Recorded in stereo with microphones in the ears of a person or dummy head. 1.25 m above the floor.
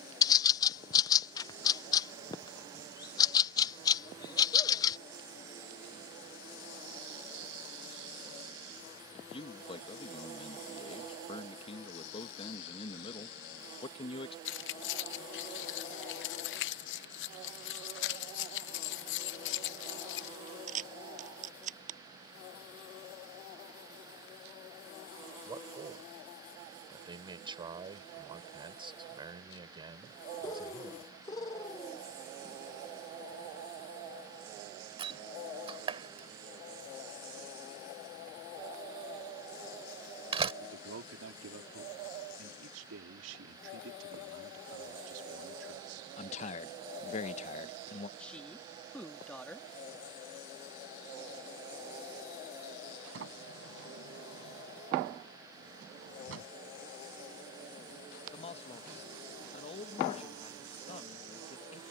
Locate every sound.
0.2 s a bird: 20° left (ahead or behind)
9.1 s a man speaking: 30° left (ahead or behind)
14.4 s keys jangling: 70° left (ahead or behind)
20.7 s a camera shutter: 50° right (ahead or behind)
25.4 s a man speaking: 25° right (ahead or behind)
30.4 s a bird: 20° left (ahead or behind)
35.0 s a door slam: 30° right (ahead or behind)
40.6 s a man speaking: 75° right (ahead or behind)
46.2 s a man speaking: 40° left (ahead or behind)
48.2 s a woman speaking: 10° left (ahead or behind)
53.1 s a sliding door: 80° right
58.3 s a man speaking: 35° left (ahead or behind)